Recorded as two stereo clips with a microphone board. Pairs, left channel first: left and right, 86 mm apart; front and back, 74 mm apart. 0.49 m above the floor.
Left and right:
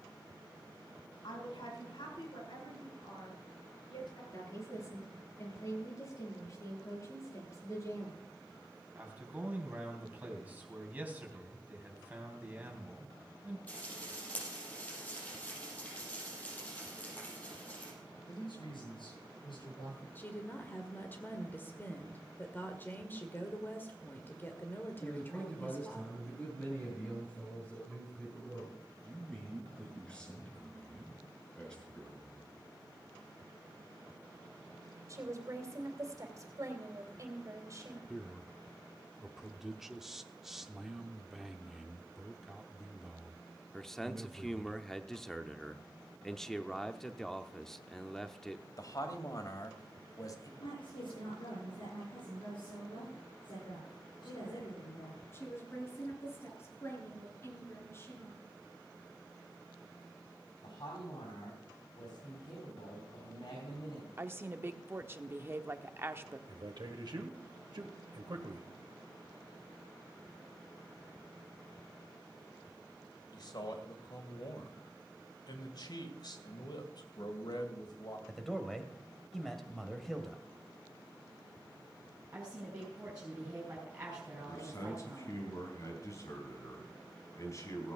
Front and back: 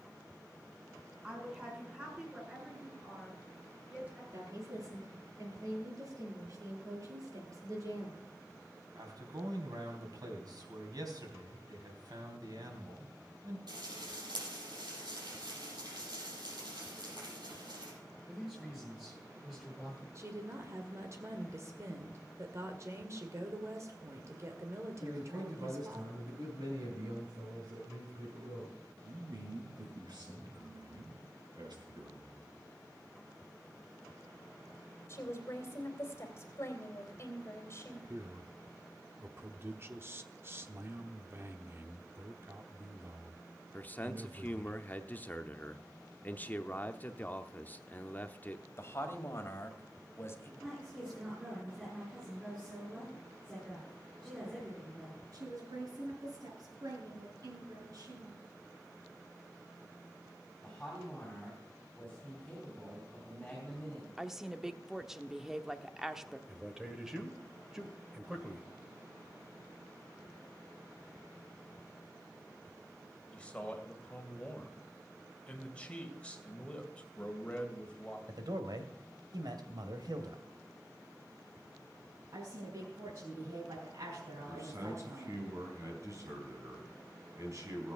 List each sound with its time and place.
1.2 s a woman speaking: 105° left, 4.5 m; by 4.2 s 110° left, 7.5 m
4.3 s a woman speaking: 140° left, 8.5 m
8.9 s a man speaking: 160° right, 3 m
13.7 s frying: 160° left, 5.5 m
18.3 s a man speaking: 95° left, 10 m
20.1 s a woman speaking: 150° left, 1.8 m
25.0 s a man speaking: 155° left, 6 m
29.0 s a man speaking: 170° left, 6 m
35.1 s a woman speaking: 45° right, 3 m
38.1 s a man speaking: 175° right, 0.8 m
43.7 s a man speaking: 15° left, 0.8 m
48.8 s a man speaking: 50° left, 2 m
50.6 s a woman speaking: 95° left, 8.5 m
55.3 s a woman speaking: 150° left, 6.5 m
60.6 s a man speaking: 80° left, 4 m
64.2 s a woman speaking: 100° right, 0.9 m
66.5 s a man speaking: 100° right, 1.7 m
73.3 s a man speaking: 70° left, 2.5 m
78.3 s a man speaking: straight behind, 1.9 m
82.3 s a woman speaking: 165° right, 4.5 m
84.5 s a man speaking: 140° left, 4.5 m